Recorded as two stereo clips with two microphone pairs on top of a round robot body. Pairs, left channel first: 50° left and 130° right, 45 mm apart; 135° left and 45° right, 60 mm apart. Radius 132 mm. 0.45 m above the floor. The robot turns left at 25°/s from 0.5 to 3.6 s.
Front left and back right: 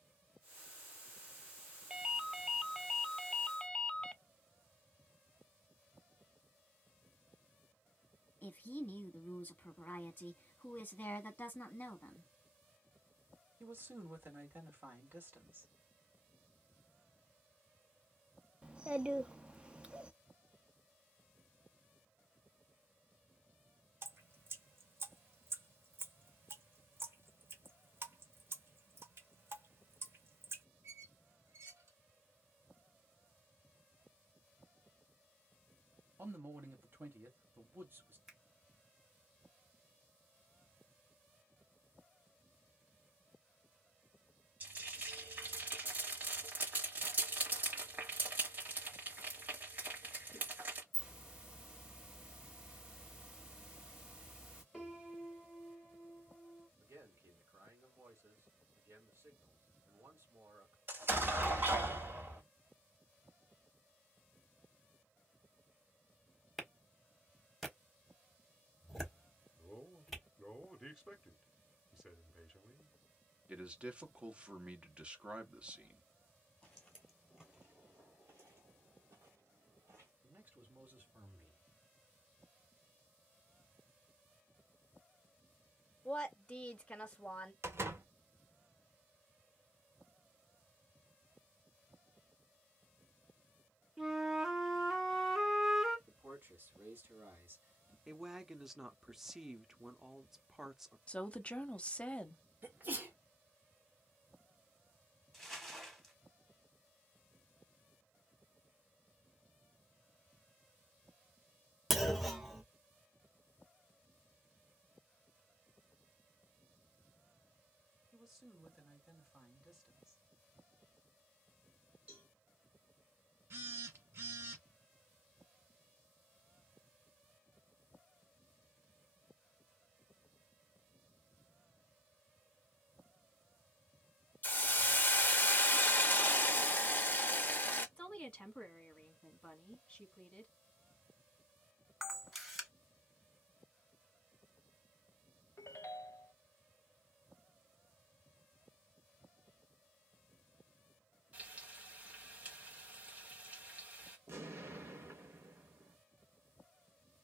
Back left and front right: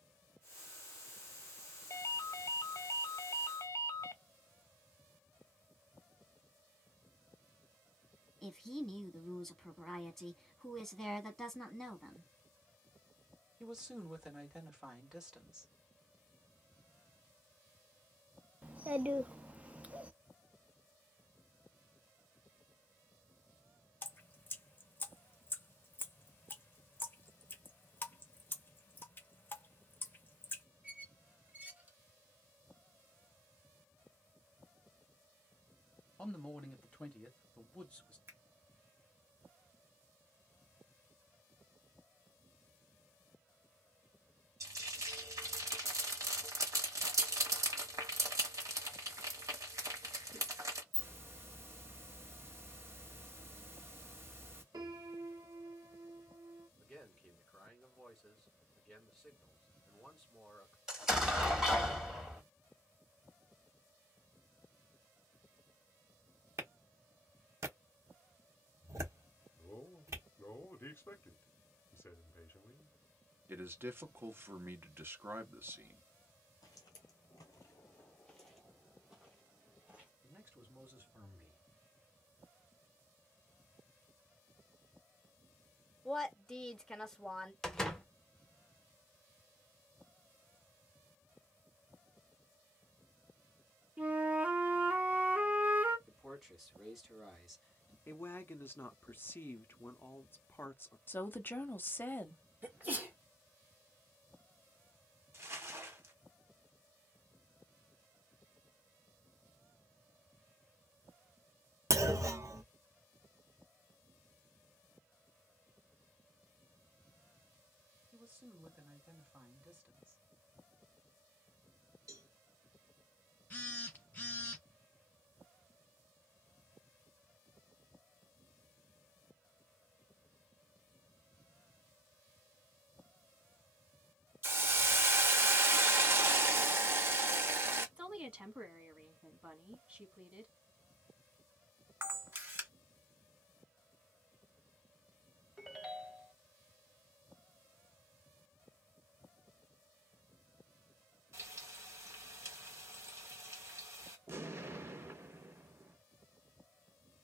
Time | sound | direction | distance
1.9 | a ringtone | 155° left | 0.5 m
8.4 | a woman speaking | 45° left | 1.0 m
13.6 | a woman speaking | 115° right | 1.7 m
18.6 | a child speaking | 80° right | 0.7 m
24.0 | dripping | 165° right | 0.6 m
30.8 | a squeak | 110° right | 1.2 m
36.2 | a man speaking | 155° right | 1.2 m
38.3 | a finger snap | 50° right | 1.4 m
44.6 | frying | 75° right | 1.4 m
50.9 | a hiss | 65° right | 1.6 m
54.7 | a piano | 30° right | 0.7 m
56.8 | a man speaking | 135° right | 1.6 m
60.9 | an explosion | 120° right | 1.9 m
66.6 | a clap | 35° right | 1.3 m
69.6 | a man speaking | 150° left | 1.0 m
73.5 | a man speaking | 70° right | 1.0 m
76.6 | footsteps | 120° left | 0.9 m
80.2 | a man speaking | 90° right | 2 m
86.0 | a woman speaking | 50° left | 0.8 m
87.6 | a door slam | 140° right | 1.0 m
94.0 | a flute | 50° right | 1.2 m
96.1 | a man speaking | 125° right | 2.0 m
98.1 | a man speaking | 150° left | 0.8 m
101.1 | a woman speaking | 90° left | 0.9 m
102.6 | a sneeze | 90° right | 1.7 m
105.3 | crumpling | 35° right | 1.4 m
111.9 | a clunk | 40° right | 0.8 m
118.1 | a woman speaking | 45° right | 1.5 m
122.1 | a cowbell | 70° right | 1.4 m
123.5 | a phone buzzing | 160° right | 0.6 m
134.4 | a hiss | 5° left | 0.6 m
138.0 | a woman speaking | straight ahead | 1.6 m
142.0 | a camera shutter | 40° right | 1.7 m
145.6 | a ringtone | 40° left | 0.6 m
151.3 | frying | 75° right | 1.2 m
154.3 | an explosion | 95° right | 0.7 m